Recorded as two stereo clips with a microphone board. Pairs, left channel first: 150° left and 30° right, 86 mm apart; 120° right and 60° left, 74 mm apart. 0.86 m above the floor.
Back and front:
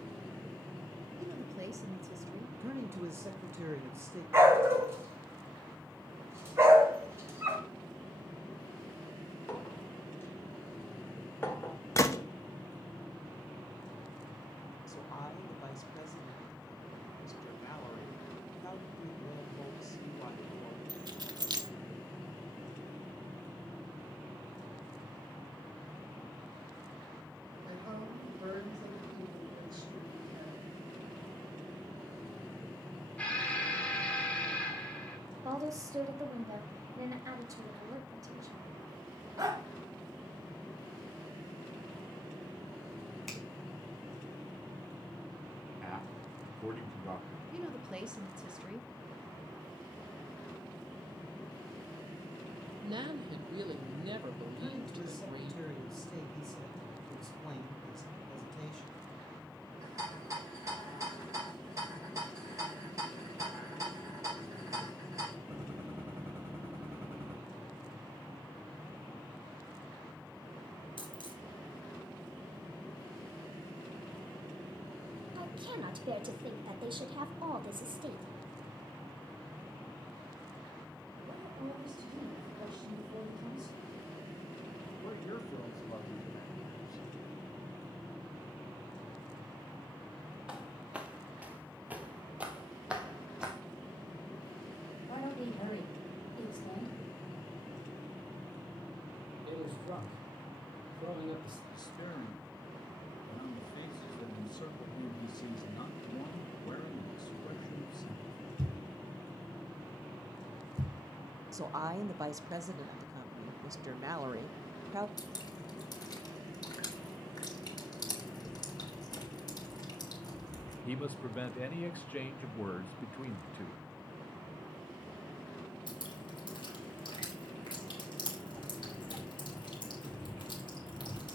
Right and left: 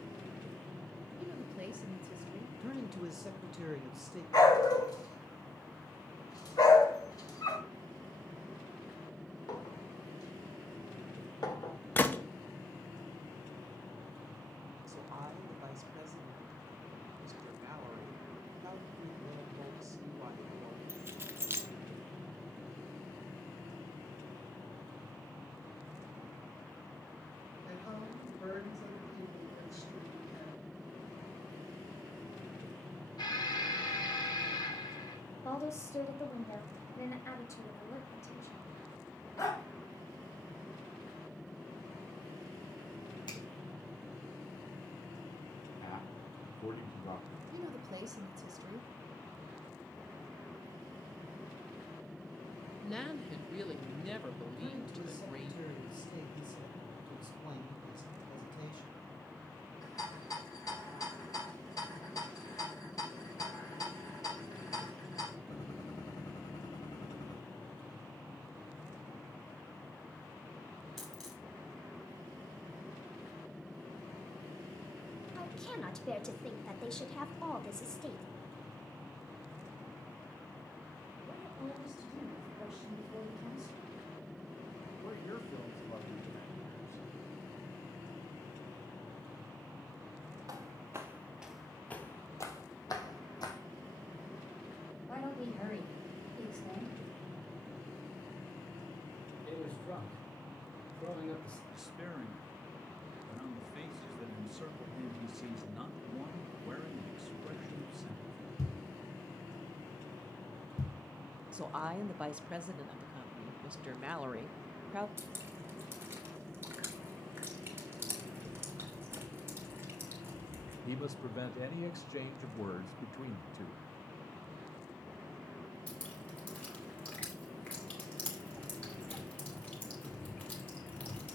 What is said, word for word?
You know the place and its history. Turning to his Secretary of State. So I, the Vice President, Mister Mallory, proudly will hold C Y four. At home, the burdens of the people are extremely heavy. Baldo stood at the window in an attitude of alert attention. Ah, according to Doctor. You know the place and its history. Nan had really never believed the great Secretary of State, he said, to explain its hesitation. I cannot bear to think that they should have all this estate. What are all this to do with the question before the council? What are your feelings about these matters? Why don't we hurry? He exclaimed. It was drunk, throwing up the despairing. And on the faces that encircle him, he sees not one wearing an expression of sympathy. So I and the Vice President of the company, Mister Mallory, proud. He must prevent any exchange of words between the two.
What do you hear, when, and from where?
1.2 s a woman speaking: straight ahead, 1.0 m
2.6 s a man speaking: 15° right, 0.8 m
4.3 s a dog barking: 90° right, 1.9 m
9.5 s a clink: 150° right, 1.5 m
12.0 s a gunshot: 175° right, 0.8 m
14.9 s a woman speaking: 105° left, 1.5 m
20.9 s keys jangling: 5° left, 0.8 m
27.7 s a woman speaking: 70° right, 4 m
33.2 s an alarm: 135° right, 1.6 m
35.5 s a woman speaking: 75° right, 1.6 m
39.4 s a dog barking: 80° right, 1.7 m
43.3 s a finger snap: 120° right, 2.5 m
45.8 s a man speaking: 115° right, 2.5 m
47.5 s a woman speaking: 45° left, 1.1 m
52.8 s a woman speaking: 35° right, 0.7 m
54.6 s a man speaking: 125° right, 2.5 m
59.8 s a rattle: 80° right, 4 m
65.5 s a gunshot: 90° right, 2.5 m
71.0 s a dropped coin: 155° left, 2.5 m
75.3 s a woman speaking: 35° right, 1.3 m
81.2 s a woman speaking: 30° right, 2.0 m
85.0 s a man speaking: 170° right, 1.4 m
90.5 s footsteps: 45° left, 1.3 m; by 93.6 s 110° right, 2 m
95.1 s a woman speaking: 165° left, 2.5 m
99.5 s a man speaking: 45° right, 4 m
101.7 s a man speaking: 145° left, 1.1 m
108.6 s a thud: 75° right, 2.5 m
111.5 s a woman speaking: 5° right, 0.5 m
115.2 s dripping: 115° left, 1.6 m
120.8 s a man speaking: 145° right, 0.7 m
125.9 s dripping: 170° left, 2.5 m